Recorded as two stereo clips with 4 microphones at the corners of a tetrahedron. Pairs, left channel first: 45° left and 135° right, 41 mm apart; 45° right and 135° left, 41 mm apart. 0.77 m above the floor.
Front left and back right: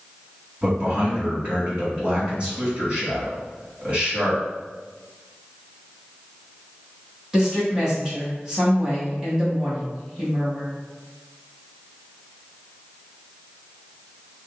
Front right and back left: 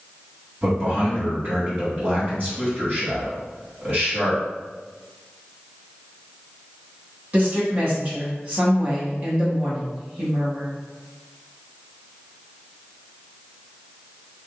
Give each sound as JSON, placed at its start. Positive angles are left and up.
{"t": 0.6, "sound": "a man speaking", "azimuth_deg": 180, "distance_m": 1.9}
{"t": 7.3, "sound": "a woman speaking", "azimuth_deg": 165, "distance_m": 1.3}